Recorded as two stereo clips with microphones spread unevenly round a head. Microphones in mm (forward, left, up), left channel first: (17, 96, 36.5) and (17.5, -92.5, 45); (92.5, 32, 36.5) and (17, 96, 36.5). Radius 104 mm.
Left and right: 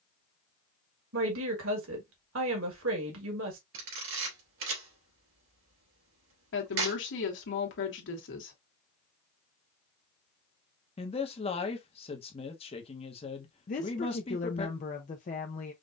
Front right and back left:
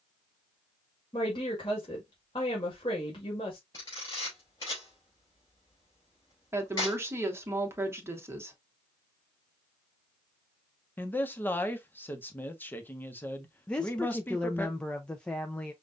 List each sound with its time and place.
1.1 s a woman speaking: 100° right, 1.7 m
3.7 s a camera shutter: 110° right, 2.5 m
6.5 s a woman speaking: 75° left, 1.6 m
11.0 s a man speaking: 30° left, 1.1 m
13.7 s a woman speaking: 40° left, 0.7 m